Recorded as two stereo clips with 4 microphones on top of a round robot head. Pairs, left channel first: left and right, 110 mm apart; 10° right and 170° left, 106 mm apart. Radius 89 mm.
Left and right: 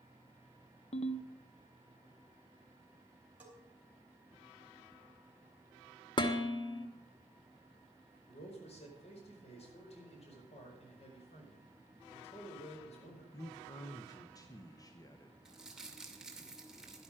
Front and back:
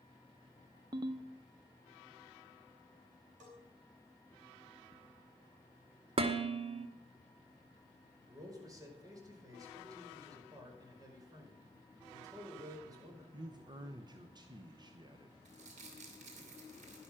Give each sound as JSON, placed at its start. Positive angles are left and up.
{"t": 0.9, "sound": "a ringtone", "azimuth_deg": 115, "distance_m": 0.8}
{"t": 3.4, "sound": "a bell", "azimuth_deg": -170, "distance_m": 4.5}
{"t": 6.2, "sound": "dishes clattering", "azimuth_deg": 135, "distance_m": 1.2}
{"t": 8.3, "sound": "a man speaking", "azimuth_deg": 115, "distance_m": 5.0}
{"t": 13.3, "sound": "a man speaking", "azimuth_deg": 135, "distance_m": 1.0}
{"t": 15.4, "sound": "crumpling", "azimuth_deg": -175, "distance_m": 2.5}